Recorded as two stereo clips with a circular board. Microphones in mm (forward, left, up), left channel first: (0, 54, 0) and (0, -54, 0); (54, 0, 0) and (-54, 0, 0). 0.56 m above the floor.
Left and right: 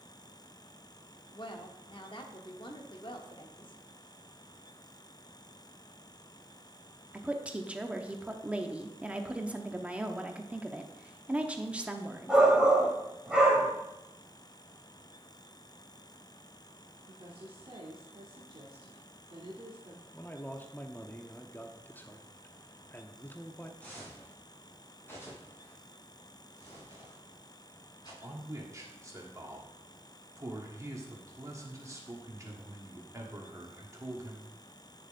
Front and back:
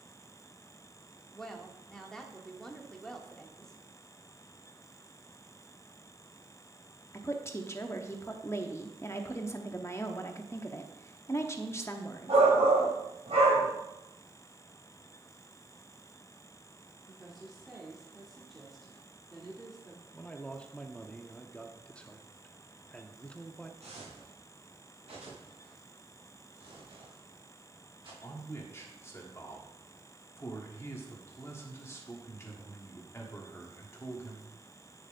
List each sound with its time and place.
1.3 s a woman speaking: 85° left, 1.1 m
7.1 s a woman speaking: 25° right, 0.7 m
12.3 s a shout: 170° right, 2.5 m
17.1 s a woman speaking: 90° right, 1.2 m
20.1 s a man speaking: 60° left, 0.6 m
23.8 s footsteps: 165° left, 4 m; by 28.1 s 145° left, 5 m
28.2 s a man speaking: 50° right, 1.4 m